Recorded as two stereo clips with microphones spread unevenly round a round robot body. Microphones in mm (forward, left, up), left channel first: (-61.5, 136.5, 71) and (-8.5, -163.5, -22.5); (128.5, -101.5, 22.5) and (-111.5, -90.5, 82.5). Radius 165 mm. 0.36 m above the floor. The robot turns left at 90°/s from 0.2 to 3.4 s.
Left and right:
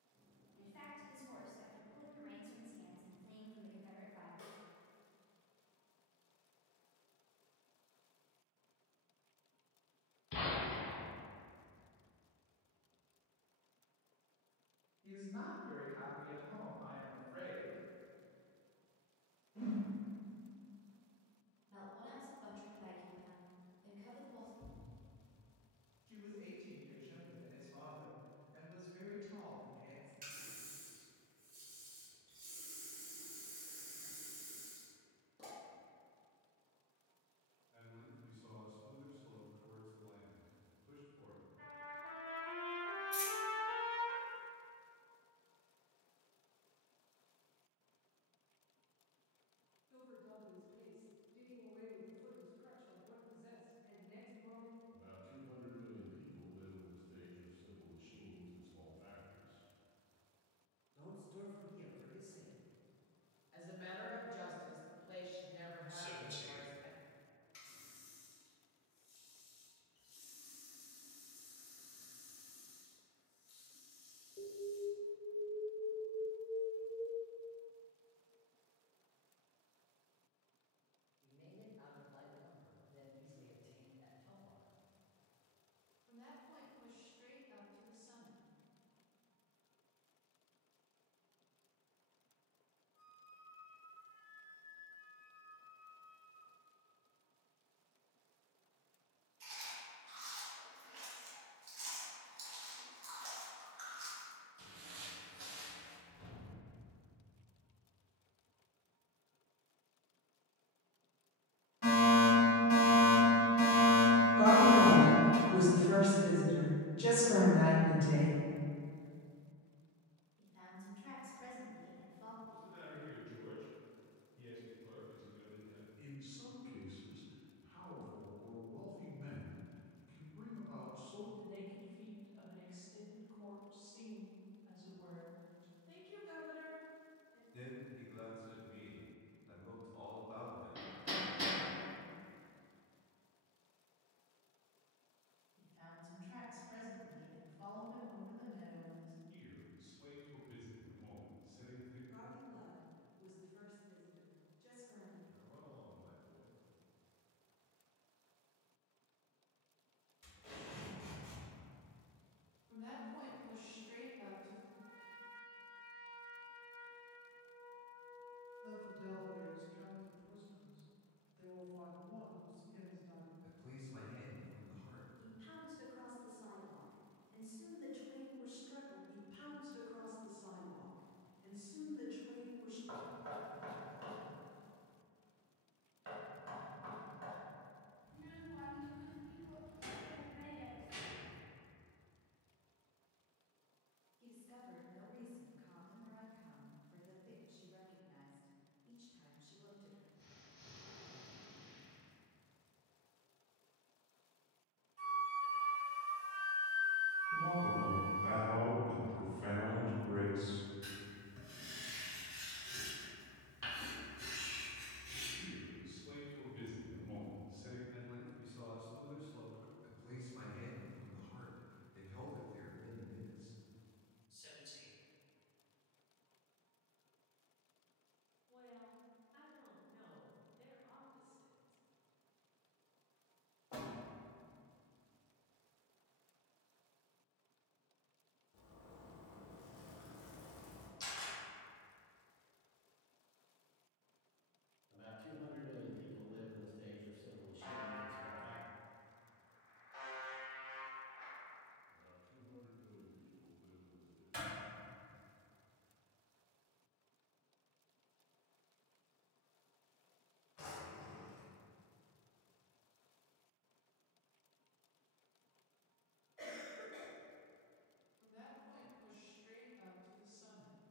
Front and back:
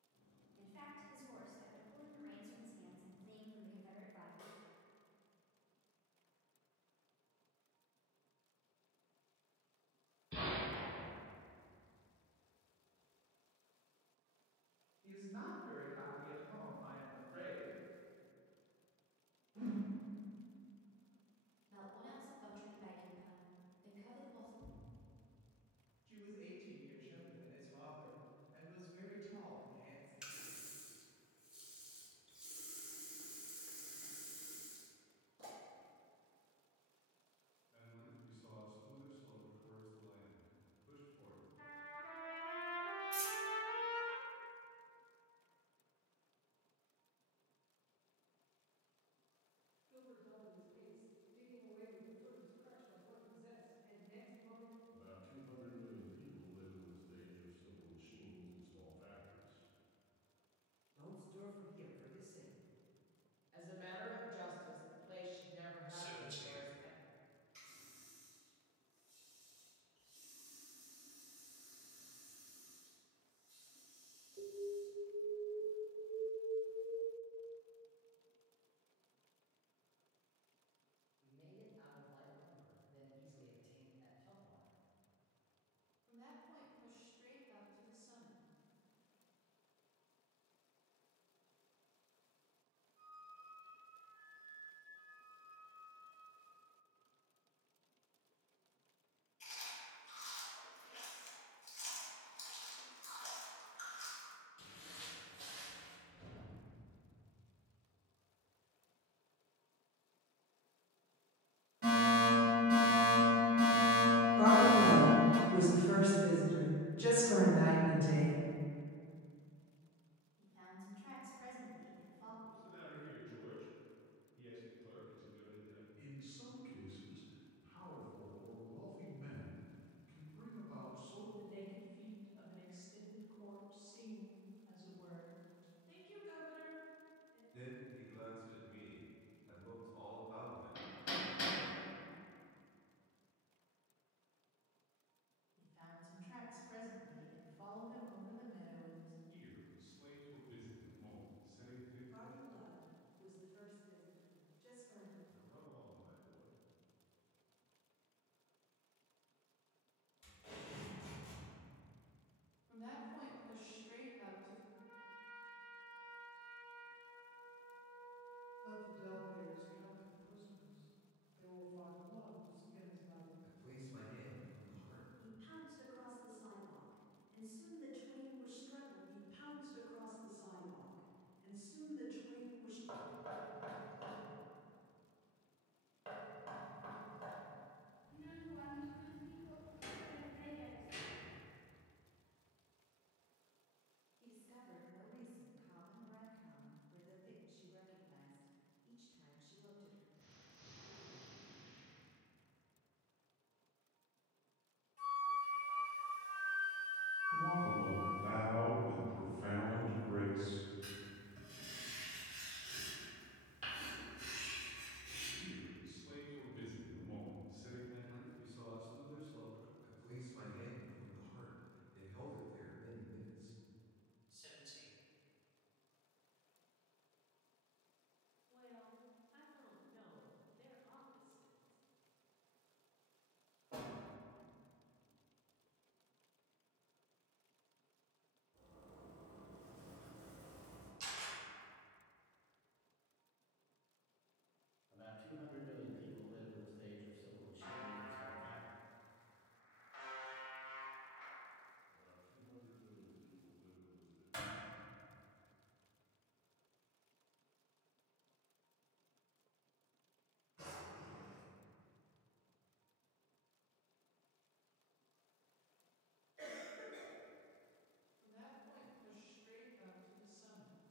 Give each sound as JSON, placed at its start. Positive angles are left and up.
{"t": 0.6, "sound": "a woman speaking", "azimuth_deg": 160, "distance_m": 1.1}
{"t": 4.4, "sound": "a snare drum", "azimuth_deg": 45, "distance_m": 0.6}
{"t": 10.3, "sound": "a gunshot", "azimuth_deg": 120, "distance_m": 0.8}
{"t": 15.0, "sound": "a woman speaking", "azimuth_deg": -120, "distance_m": 1.6}
{"t": 19.6, "sound": "a whoosh", "azimuth_deg": 175, "distance_m": 1.3}
{"t": 21.7, "sound": "a woman speaking", "azimuth_deg": -135, "distance_m": 1.9}
{"t": 24.6, "sound": "tearing paper", "azimuth_deg": 130, "distance_m": 1.0}
{"t": 26.1, "sound": "a woman speaking", "azimuth_deg": -120, "distance_m": 1.3}
{"t": 30.2, "sound": "a running tap", "azimuth_deg": -80, "distance_m": 0.6}
{"t": 35.4, "sound": "a pop", "azimuth_deg": -170, "distance_m": 1.3}
{"t": 37.7, "sound": "a man speaking", "azimuth_deg": -10, "distance_m": 0.9}
{"t": 41.6, "sound": "a trumpet", "azimuth_deg": -60, "distance_m": 1.5}
{"t": 43.1, "sound": "a dropped coin", "azimuth_deg": -160, "distance_m": 1.6}
{"t": 49.9, "sound": "a woman speaking", "azimuth_deg": 150, "distance_m": 0.9}
{"t": 54.9, "sound": "a man speaking", "azimuth_deg": -65, "distance_m": 1.0}
{"t": 61.0, "sound": "a man speaking", "azimuth_deg": 155, "distance_m": 1.0}
{"t": 63.5, "sound": "a woman speaking", "azimuth_deg": 155, "distance_m": 1.0}
{"t": 65.9, "sound": "a man speaking", "azimuth_deg": -165, "distance_m": 1.2}
{"t": 67.5, "sound": "a running tap", "azimuth_deg": 105, "distance_m": 0.8}
{"t": 74.4, "sound": "an alarm", "azimuth_deg": 170, "distance_m": 0.9}
{"t": 81.2, "sound": "a man speaking", "azimuth_deg": -80, "distance_m": 1.4}
{"t": 86.1, "sound": "a woman speaking", "azimuth_deg": -85, "distance_m": 0.8}
{"t": 93.0, "sound": "a flute", "azimuth_deg": 65, "distance_m": 0.6}
{"t": 99.4, "sound": "chewing", "azimuth_deg": -65, "distance_m": 0.8}
{"t": 104.6, "sound": "footsteps", "azimuth_deg": -50, "distance_m": 0.6}
{"t": 106.1, "sound": "a whoosh", "azimuth_deg": 130, "distance_m": 1.3}
{"t": 111.8, "sound": "a fire alarm", "azimuth_deg": 160, "distance_m": 1.9}
{"t": 114.4, "sound": "a woman speaking", "azimuth_deg": 10, "distance_m": 1.0}
{"t": 120.4, "sound": "a woman speaking", "azimuth_deg": 155, "distance_m": 1.4}
{"t": 122.4, "sound": "a man speaking", "azimuth_deg": -120, "distance_m": 1.8}
{"t": 126.0, "sound": "a man speaking", "azimuth_deg": -160, "distance_m": 1.9}
{"t": 131.3, "sound": "a woman speaking", "azimuth_deg": 10, "distance_m": 1.5}
{"t": 135.9, "sound": "a woman speaking", "azimuth_deg": 10, "distance_m": 1.3}
{"t": 137.5, "sound": "a man speaking", "azimuth_deg": 105, "distance_m": 1.4}
{"t": 140.8, "sound": "hammering", "azimuth_deg": -15, "distance_m": 0.9}
{"t": 145.6, "sound": "a woman speaking", "azimuth_deg": -90, "distance_m": 1.3}
{"t": 149.3, "sound": "a man speaking", "azimuth_deg": -95, "distance_m": 1.5}
{"t": 152.1, "sound": "a woman speaking", "azimuth_deg": 45, "distance_m": 0.9}
{"t": 155.3, "sound": "a man speaking", "azimuth_deg": 95, "distance_m": 1.1}
{"t": 160.2, "sound": "tape being pulled", "azimuth_deg": 20, "distance_m": 1.4}
{"t": 162.7, "sound": "a woman speaking", "azimuth_deg": -55, "distance_m": 1.6}
{"t": 164.7, "sound": "a trumpet", "azimuth_deg": 165, "distance_m": 1.6}
{"t": 168.6, "sound": "a woman speaking", "azimuth_deg": 135, "distance_m": 1.7}
{"t": 173.4, "sound": "a man speaking", "azimuth_deg": -130, "distance_m": 1.6}
{"t": 175.2, "sound": "a woman speaking", "azimuth_deg": 150, "distance_m": 1.1}
{"t": 179.1, "sound": "a woman speaking", "azimuth_deg": 10, "distance_m": 1.7}
{"t": 182.9, "sound": "knocking", "azimuth_deg": -110, "distance_m": 1.0}
{"t": 188.0, "sound": "a child speaking", "azimuth_deg": -50, "distance_m": 1.2}
{"t": 194.2, "sound": "a woman speaking", "azimuth_deg": -115, "distance_m": 1.0}
{"t": 200.1, "sound": "an explosion", "azimuth_deg": 160, "distance_m": 1.1}
{"t": 205.0, "sound": "a flute", "azimuth_deg": -120, "distance_m": 0.9}
{"t": 207.3, "sound": "a man speaking", "azimuth_deg": 115, "distance_m": 1.5}
{"t": 210.8, "sound": "writing", "azimuth_deg": -120, "distance_m": 1.7}
{"t": 215.3, "sound": "a man speaking", "azimuth_deg": 25, "distance_m": 0.9}
{"t": 217.9, "sound": "a man speaking", "azimuth_deg": 85, "distance_m": 0.9}
{"t": 219.8, "sound": "a man speaking", "azimuth_deg": 150, "distance_m": 1.7}
{"t": 224.3, "sound": "a man speaking", "azimuth_deg": 50, "distance_m": 1.1}
{"t": 228.5, "sound": "a woman speaking", "azimuth_deg": -65, "distance_m": 0.8}
{"t": 233.7, "sound": "a door slam", "azimuth_deg": 120, "distance_m": 0.9}
{"t": 238.5, "sound": "a zipper", "azimuth_deg": 110, "distance_m": 0.6}
{"t": 241.0, "sound": "a camera shutter", "azimuth_deg": -175, "distance_m": 1.0}
{"t": 244.9, "sound": "a man speaking", "azimuth_deg": 30, "distance_m": 0.9}
{"t": 247.6, "sound": "a buzzer", "azimuth_deg": 15, "distance_m": 0.7}
{"t": 251.9, "sound": "a man speaking", "azimuth_deg": -70, "distance_m": 1.9}
{"t": 254.3, "sound": "a clap", "azimuth_deg": -100, "distance_m": 1.3}
{"t": 260.6, "sound": "a drawer", "azimuth_deg": 115, "distance_m": 1.0}
{"t": 266.4, "sound": "a cough", "azimuth_deg": -150, "distance_m": 1.5}
{"t": 268.2, "sound": "a woman speaking", "azimuth_deg": 70, "distance_m": 1.4}